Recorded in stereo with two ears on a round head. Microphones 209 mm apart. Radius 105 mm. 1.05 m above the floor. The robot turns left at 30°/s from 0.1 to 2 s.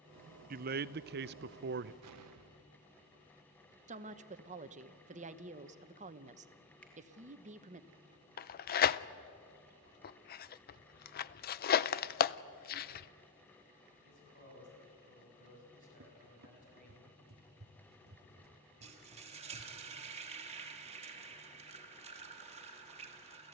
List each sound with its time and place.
0.5 s a man speaking: 55° right, 0.5 m; by 1.9 s 100° right, 0.5 m
2.0 s an explosion: 75° right (ahead or behind), 1.0 m
3.9 s a woman speaking: 30° right (ahead or behind), 1.0 m
6.8 s a finger snap: 5° left (ahead or behind), 3.5 m
8.4 s tearing paper: 40° left (ahead or behind), 0.5 m
14.1 s a man speaking: 35° left (ahead or behind), 7.5 m
16.0 s a cupboard door: 45° right (ahead or behind), 2 m
18.8 s frying: 25° right (ahead or behind), 1.8 m